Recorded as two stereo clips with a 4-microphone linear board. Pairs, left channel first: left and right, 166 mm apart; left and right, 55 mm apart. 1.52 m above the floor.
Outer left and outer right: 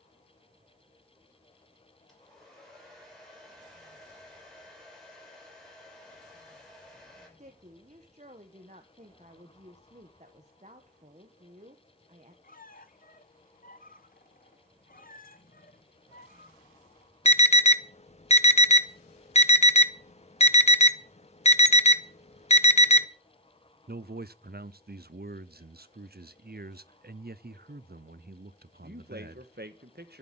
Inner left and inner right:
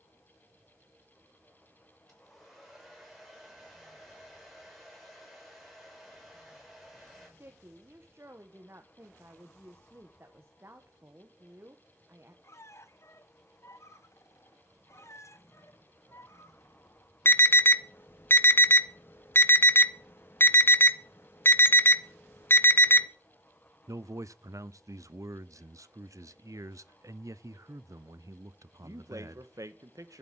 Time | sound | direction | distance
2.1 | a hair dryer | centre (ahead or behind) | 6.5 m
7.4 | a woman speaking | 45° right (ahead or behind) | 1.3 m
12.4 | a squeak | 60° left (ahead or behind) | 1.0 m
17.2 | an alarm | 40° left (ahead or behind) | 0.6 m
23.9 | a man speaking | 75° right (ahead or behind) | 0.5 m
28.8 | a man speaking | 80° right | 1.3 m